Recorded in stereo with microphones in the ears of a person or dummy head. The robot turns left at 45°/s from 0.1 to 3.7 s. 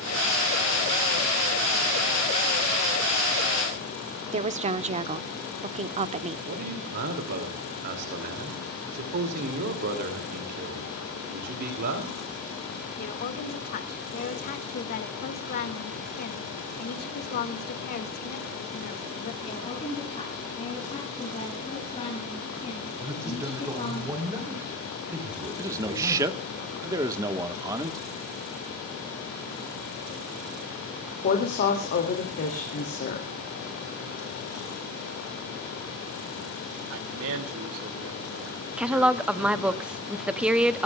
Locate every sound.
4.3 s a woman speaking: 40° right (ahead or behind), 0.9 m
6.5 s a man speaking: 60° right (ahead or behind), 2.5 m
13.0 s a woman speaking: 40° left (ahead or behind), 1.9 m
19.4 s a woman speaking: 35° left (ahead or behind), 8 m
23.0 s a man speaking: 10° right (ahead or behind), 3.5 m
25.6 s a man speaking: 10° right (ahead or behind), 1.3 m
31.2 s a woman speaking: 40° left (ahead or behind), 2.5 m
36.9 s a man speaking: 85° right, 2.5 m
38.8 s a woman speaking: 10° right (ahead or behind), 0.6 m